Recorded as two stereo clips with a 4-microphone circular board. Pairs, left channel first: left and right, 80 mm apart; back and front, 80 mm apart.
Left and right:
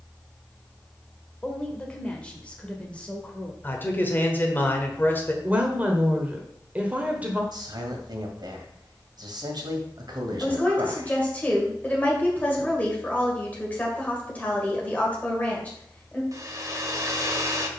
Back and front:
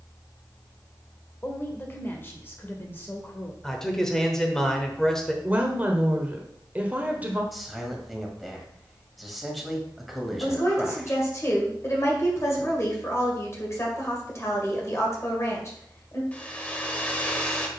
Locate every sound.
1.4 s a woman speaking: 150° left, 1.0 m
3.6 s a man speaking: 105° left, 1.1 m
5.4 s a woman speaking: 45° right, 1.2 m
7.5 s a man speaking: 90° right, 1.5 m
10.4 s a woman speaking: 150° left, 1.8 m
16.3 s a hair dryer: 110° right, 1.0 m